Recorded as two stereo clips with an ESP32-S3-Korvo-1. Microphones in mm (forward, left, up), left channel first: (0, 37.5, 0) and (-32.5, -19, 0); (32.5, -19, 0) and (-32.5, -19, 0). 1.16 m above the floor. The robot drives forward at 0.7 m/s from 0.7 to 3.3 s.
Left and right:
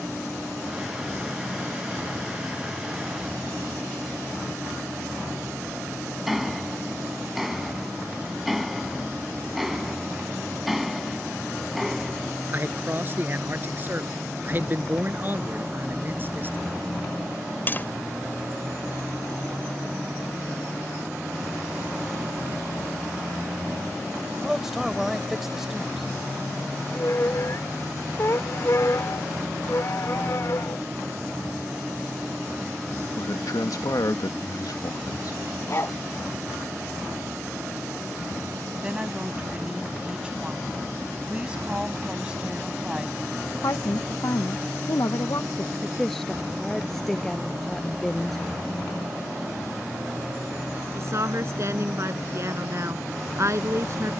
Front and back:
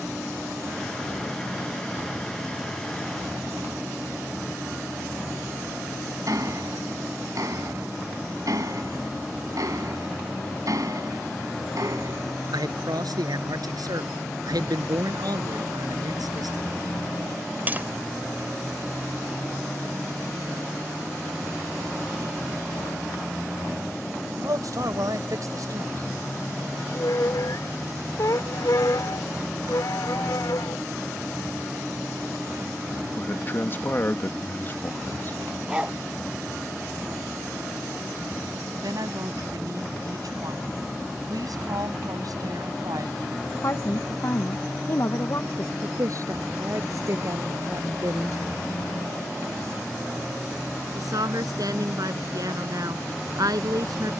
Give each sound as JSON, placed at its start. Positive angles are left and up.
{"t": 6.3, "sound": "ticking", "azimuth_deg": 155}
{"t": 12.5, "sound": "a man speaking", "azimuth_deg": -175}
{"t": 17.7, "sound": "tapping", "azimuth_deg": 120}
{"t": 24.4, "sound": "a man speaking", "azimuth_deg": 155}
{"t": 26.7, "sound": "a squeak", "azimuth_deg": 25}
{"t": 33.1, "sound": "a man speaking", "azimuth_deg": 55}
{"t": 35.7, "sound": "a dog barking", "azimuth_deg": 105}
{"t": 38.8, "sound": "a woman speaking", "azimuth_deg": 165}
{"t": 43.6, "sound": "a woman speaking", "azimuth_deg": 40}
{"t": 45.8, "sound": "a woman speaking", "azimuth_deg": 145}
{"t": 50.9, "sound": "a woman speaking", "azimuth_deg": -160}